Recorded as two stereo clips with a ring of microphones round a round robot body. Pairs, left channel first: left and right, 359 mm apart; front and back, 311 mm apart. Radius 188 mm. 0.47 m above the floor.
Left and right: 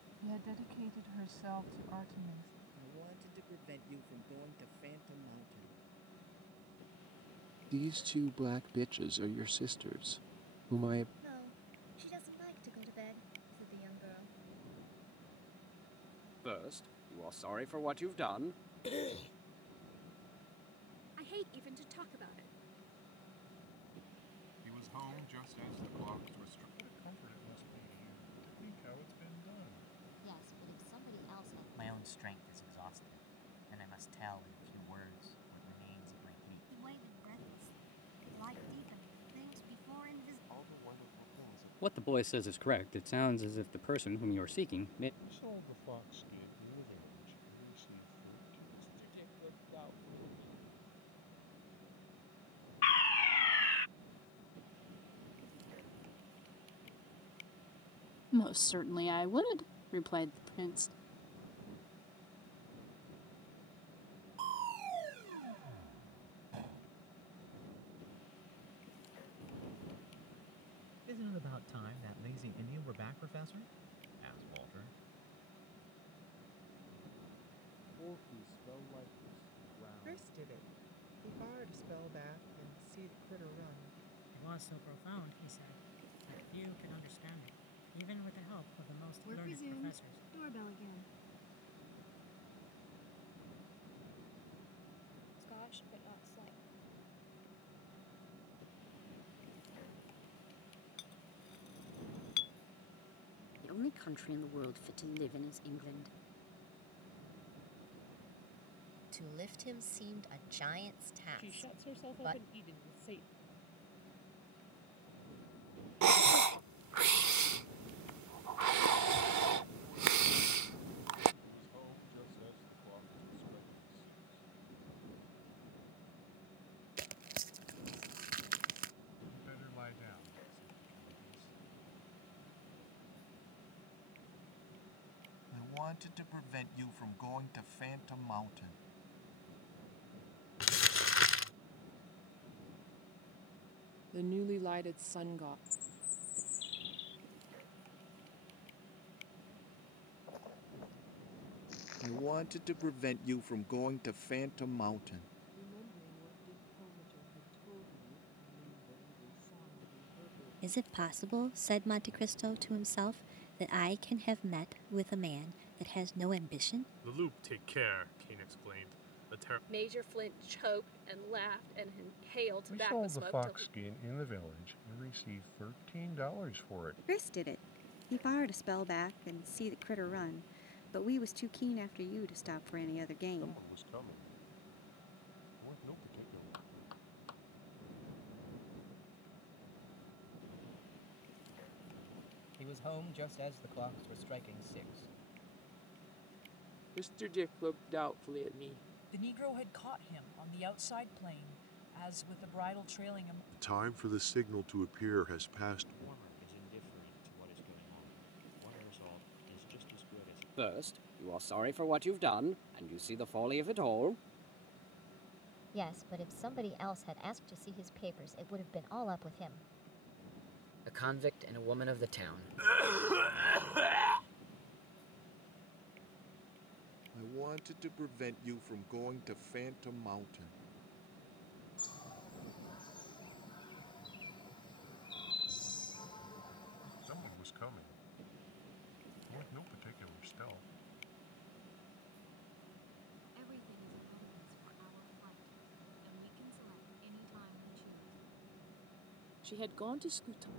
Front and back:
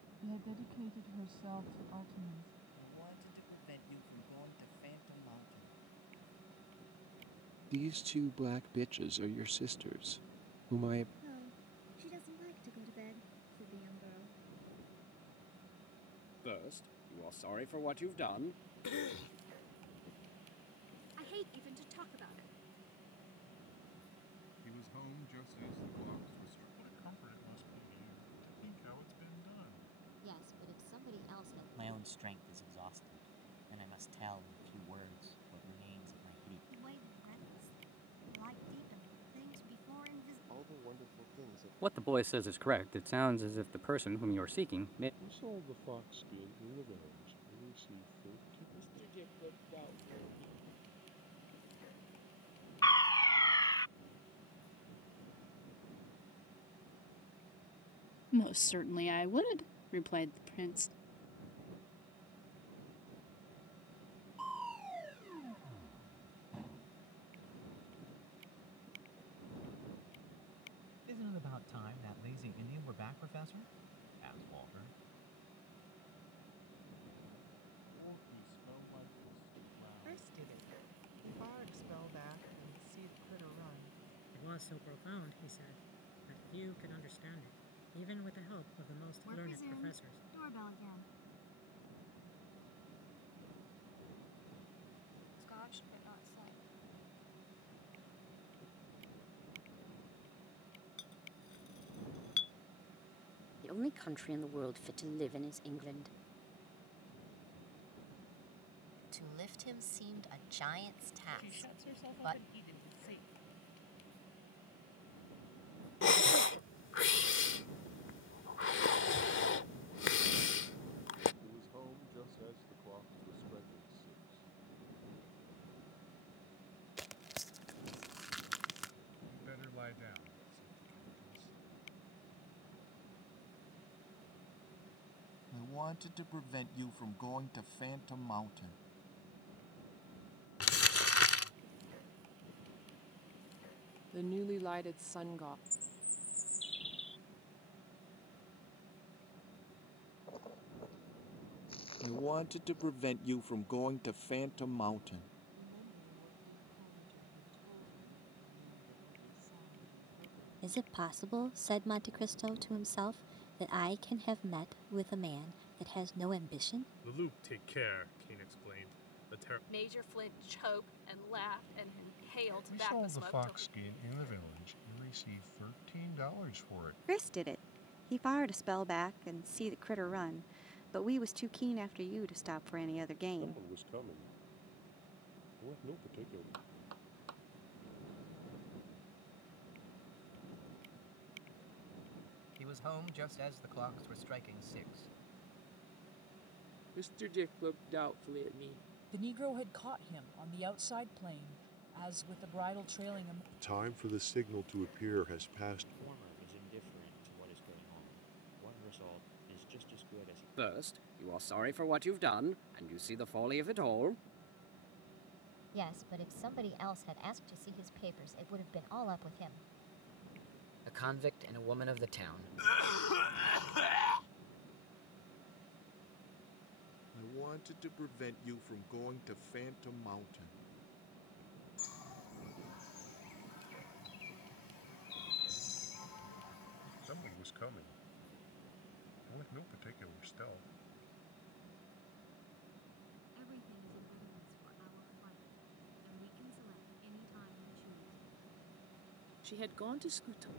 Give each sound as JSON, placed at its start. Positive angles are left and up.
{"t": 0.2, "sound": "a woman speaking", "azimuth_deg": -105}
{"t": 2.8, "sound": "a man speaking", "azimuth_deg": -25}
{"t": 7.7, "sound": "a man speaking", "azimuth_deg": -145}
{"t": 11.2, "sound": "a woman speaking", "azimuth_deg": -110}
{"t": 16.4, "sound": "a man speaking", "azimuth_deg": -5}
{"t": 18.8, "sound": "a cough", "azimuth_deg": 20}
{"t": 21.2, "sound": "a woman speaking", "azimuth_deg": -145}
{"t": 24.6, "sound": "a man speaking", "azimuth_deg": -60}
{"t": 26.8, "sound": "a man speaking", "azimuth_deg": 30}
{"t": 30.2, "sound": "a woman speaking", "azimuth_deg": 135}
{"t": 31.8, "sound": "a man speaking", "azimuth_deg": 110}
{"t": 36.7, "sound": "a woman speaking", "azimuth_deg": -130}
{"t": 40.5, "sound": "a man speaking", "azimuth_deg": 115}
{"t": 41.8, "sound": "a man speaking", "azimuth_deg": 105}
{"t": 45.2, "sound": "a man speaking", "azimuth_deg": 105}
{"t": 48.8, "sound": "a woman speaking", "azimuth_deg": 65}
{"t": 52.8, "sound": "a fire alarm", "azimuth_deg": 80}
{"t": 58.3, "sound": "a woman speaking", "azimuth_deg": 25}
{"t": 64.4, "sound": "crushing", "azimuth_deg": -90}
{"t": 71.1, "sound": "a man speaking", "azimuth_deg": -145}
{"t": 78.0, "sound": "a man speaking", "azimuth_deg": 10}
{"t": 80.0, "sound": "a woman speaking", "azimuth_deg": -150}
{"t": 84.3, "sound": "a man speaking", "azimuth_deg": 50}
{"t": 89.2, "sound": "a woman speaking", "azimuth_deg": 20}
{"t": 95.4, "sound": "a woman speaking", "azimuth_deg": 20}
{"t": 101.0, "sound": "a clink", "azimuth_deg": 45}
{"t": 103.6, "sound": "a woman speaking", "azimuth_deg": 90}
{"t": 109.1, "sound": "a woman speaking", "azimuth_deg": -160}
{"t": 111.4, "sound": "a woman speaking", "azimuth_deg": 15}
{"t": 116.0, "sound": "breathing", "azimuth_deg": -50}
{"t": 121.4, "sound": "a man speaking", "azimuth_deg": 100}
{"t": 127.0, "sound": "tearing paper", "azimuth_deg": -90}
{"t": 129.3, "sound": "a man speaking", "azimuth_deg": 130}
{"t": 135.5, "sound": "a man speaking", "azimuth_deg": 75}
{"t": 140.6, "sound": "crumpling", "azimuth_deg": 40}
{"t": 144.1, "sound": "a woman speaking", "azimuth_deg": -95}
{"t": 145.7, "sound": "a bird", "azimuth_deg": 70}
{"t": 150.3, "sound": "a splash", "azimuth_deg": 75}
{"t": 152.0, "sound": "a man speaking", "azimuth_deg": 55}
{"t": 155.6, "sound": "a woman speaking", "azimuth_deg": 175}
{"t": 160.6, "sound": "a woman speaking", "azimuth_deg": -120}
{"t": 167.0, "sound": "a man speaking", "azimuth_deg": -50}
{"t": 169.7, "sound": "a woman speaking", "azimuth_deg": -25}
{"t": 172.7, "sound": "a man speaking", "azimuth_deg": 5}
{"t": 177.1, "sound": "a woman speaking", "azimuth_deg": 95}
{"t": 183.4, "sound": "a man speaking", "azimuth_deg": 115}
{"t": 186.5, "sound": "knocking", "azimuth_deg": 140}
{"t": 192.6, "sound": "a man speaking", "azimuth_deg": 160}
{"t": 197.0, "sound": "a woman speaking", "azimuth_deg": 180}
{"t": 199.1, "sound": "a woman speaking", "azimuth_deg": 105}
{"t": 203.5, "sound": "a man speaking", "azimuth_deg": -125}
{"t": 206.0, "sound": "a man speaking", "azimuth_deg": 140}
{"t": 210.6, "sound": "a man speaking", "azimuth_deg": -155}
{"t": 215.7, "sound": "a woman speaking", "azimuth_deg": 180}
{"t": 220.9, "sound": "a man speaking", "azimuth_deg": -140}
{"t": 222.6, "sound": "a cough", "azimuth_deg": -5}
{"t": 227.1, "sound": "a man speaking", "azimuth_deg": -35}
{"t": 231.8, "sound": "a bird", "azimuth_deg": 10}
{"t": 237.1, "sound": "a man speaking", "azimuth_deg": 50}
{"t": 243.3, "sound": "a woman speaking", "azimuth_deg": -125}
{"t": 249.4, "sound": "a woman speaking", "azimuth_deg": -160}